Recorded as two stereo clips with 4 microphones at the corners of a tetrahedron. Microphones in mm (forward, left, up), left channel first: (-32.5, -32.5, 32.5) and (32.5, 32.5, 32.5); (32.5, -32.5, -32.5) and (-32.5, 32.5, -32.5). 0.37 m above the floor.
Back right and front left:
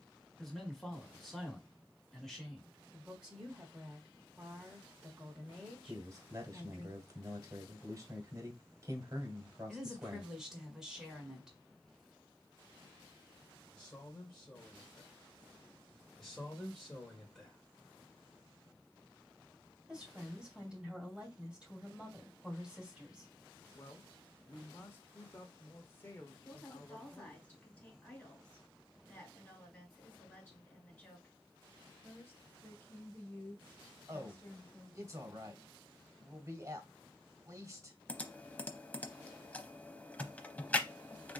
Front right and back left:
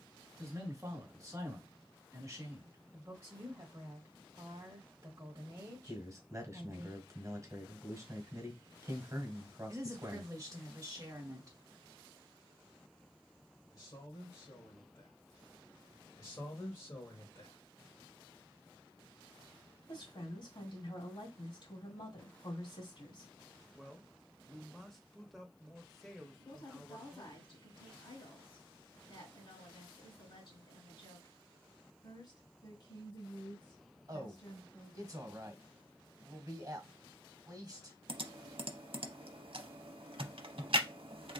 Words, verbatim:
His men follow, silent and ashamed. The books you have read are The Golden Age. He was Laddish member of the Military Revolutionary Committee, came hurrying across the square. It is a privilege to have a share in it. I saw them sewing at that. I saw them sewing at that. His friends find in her a likeness to her mother or her sisters. Well, we must put up more sales. Those are doll's eyes to contain idols. That, in all events, is a legend and a joke. First, the king the youth. Oh, it's all right. We'll be at least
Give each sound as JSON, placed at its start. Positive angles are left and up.
{"t": 0.4, "sound": "a man speaking", "azimuth_deg": 140, "distance_m": 1.8}
{"t": 2.9, "sound": "a woman speaking", "azimuth_deg": 115, "distance_m": 1.1}
{"t": 5.9, "sound": "a man speaking", "azimuth_deg": 90, "distance_m": 1.7}
{"t": 9.7, "sound": "a woman speaking", "azimuth_deg": 125, "distance_m": 1.8}
{"t": 13.7, "sound": "a man speaking", "azimuth_deg": -70, "distance_m": 1.8}
{"t": 16.2, "sound": "a man speaking", "azimuth_deg": -50, "distance_m": 1.2}
{"t": 19.9, "sound": "a woman speaking", "azimuth_deg": -35, "distance_m": 2.0}
{"t": 23.7, "sound": "a man speaking", "azimuth_deg": -130, "distance_m": 1.0}
{"t": 26.4, "sound": "a woman speaking", "azimuth_deg": -70, "distance_m": 2.0}
{"t": 32.0, "sound": "a woman speaking", "azimuth_deg": -75, "distance_m": 1.9}
{"t": 34.1, "sound": "a man speaking", "azimuth_deg": 90, "distance_m": 1.7}
{"t": 38.1, "sound": "typing on a keyboard", "azimuth_deg": 150, "distance_m": 0.7}